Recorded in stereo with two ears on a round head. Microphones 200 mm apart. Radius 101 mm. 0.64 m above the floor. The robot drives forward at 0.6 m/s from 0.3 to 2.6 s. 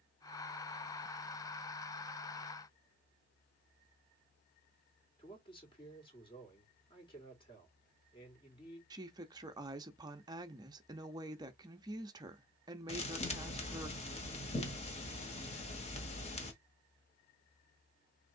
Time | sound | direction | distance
5.2 | a man speaking | 25° left (ahead or behind) | 2.5 m
8.9 | a woman speaking | 20° right (ahead or behind) | 0.7 m
12.9 | a thud | 35° left (ahead or behind) | 1.6 m